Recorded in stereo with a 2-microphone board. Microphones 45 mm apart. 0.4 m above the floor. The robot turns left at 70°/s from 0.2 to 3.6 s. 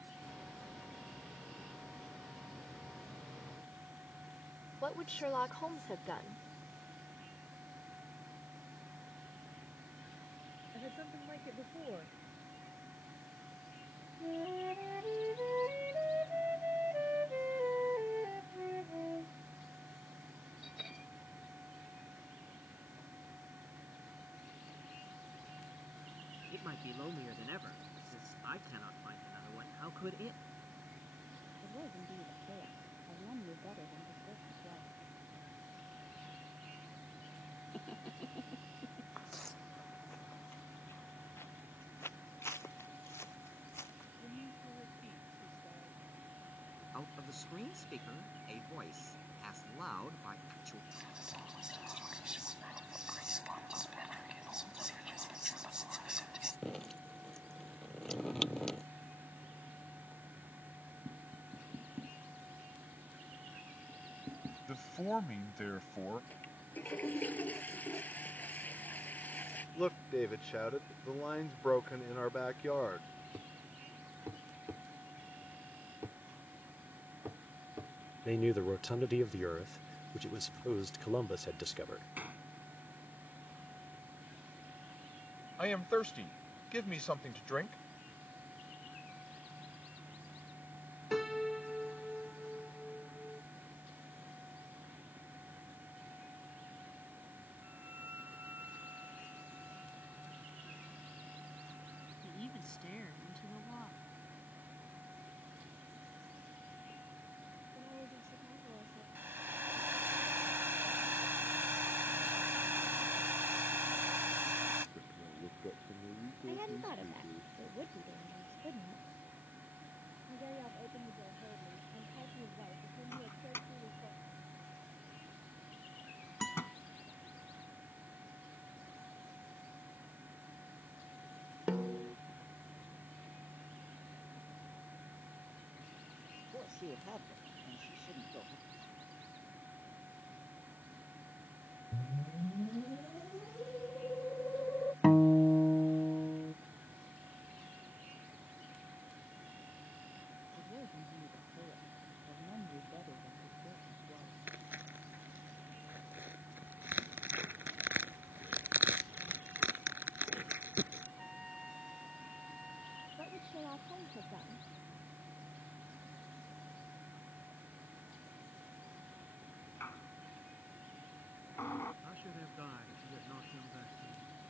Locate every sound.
4.8 s a woman speaking: 30° left (ahead or behind)
10.7 s a woman speaking: 75° right (ahead or behind)
14.2 s a flute: 45° right (ahead or behind)
20.6 s a bell: 10° right (ahead or behind)
26.5 s a man speaking: 80° right
31.6 s a woman speaking: 55° right (ahead or behind)
37.7 s laughter: 25° left (ahead or behind)
39.2 s footsteps: 5° right (ahead or behind); by 44.1 s 85° left
44.2 s a woman speaking: 15° left (ahead or behind)
46.9 s a man speaking: centre (ahead or behind)
50.9 s whispering: 20° right (ahead or behind)
56.6 s dripping: 10° left (ahead or behind)
61.0 s tapping: 75° right (ahead or behind)
64.7 s a man speaking: 10° left (ahead or behind)
66.3 s a toilet flushing: 40° left (ahead or behind)
69.8 s a man speaking: 20° left (ahead or behind)
73.3 s a thud: 70° right (ahead or behind)
78.2 s a man speaking: centre (ahead or behind)
82.2 s a gunshot: 40° right (ahead or behind)
85.6 s a man speaking: 25° left (ahead or behind)
91.1 s a piano: 5° right (ahead or behind)
97.6 s a violin: 50° right (ahead or behind)
102.2 s a woman speaking: 20° left (ahead or behind)
107.8 s a woman speaking: 80° right
109.2 s a hair dryer: 60° right (ahead or behind)
115.0 s a man speaking: 35° left (ahead or behind)
116.5 s a woman speaking: 65° right (ahead or behind)
120.3 s a woman speaking: 80° right
123.1 s a microwave: 75° left (ahead or behind)
126.4 s a guitar: centre (ahead or behind)
131.7 s a snare drum: 30° right (ahead or behind)
136.4 s a man speaking: 20° right (ahead or behind)
141.9 s a whoosh: 50° left (ahead or behind)
145.0 s a guitar: 10° left (ahead or behind)
150.6 s a woman speaking: 60° right (ahead or behind)
154.5 s tearing paper: 50° right (ahead or behind)
161.2 s a trumpet: 5° right (ahead or behind)
163.2 s a woman speaking: 25° right (ahead or behind)
169.8 s a squeak: 70° left (ahead or behind)
172.0 s a man speaking: 40° right (ahead or behind)